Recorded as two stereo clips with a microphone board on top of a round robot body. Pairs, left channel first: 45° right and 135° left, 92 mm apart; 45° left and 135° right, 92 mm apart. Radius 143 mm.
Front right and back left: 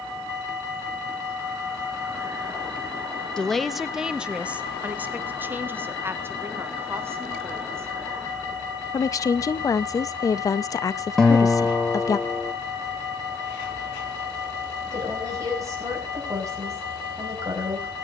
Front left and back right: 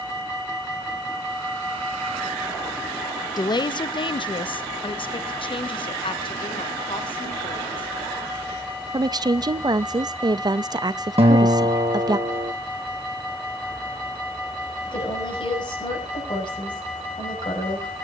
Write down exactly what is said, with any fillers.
Delays are dangerous. Unexpected changes are apt to bring on costly claims. From exchanging glances, they advanced to acts of courtesy, of gal- He could only hear the snort of the horses and the guttural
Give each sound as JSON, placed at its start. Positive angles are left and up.
{"t": 3.4, "sound": "a woman speaking", "azimuth_deg": 35, "distance_m": 0.8}
{"t": 8.9, "sound": "a woman speaking", "azimuth_deg": -95, "distance_m": 0.9}
{"t": 11.2, "sound": "a guitar", "azimuth_deg": -130, "distance_m": 0.5}
{"t": 14.9, "sound": "a woman speaking", "azimuth_deg": 80, "distance_m": 6.5}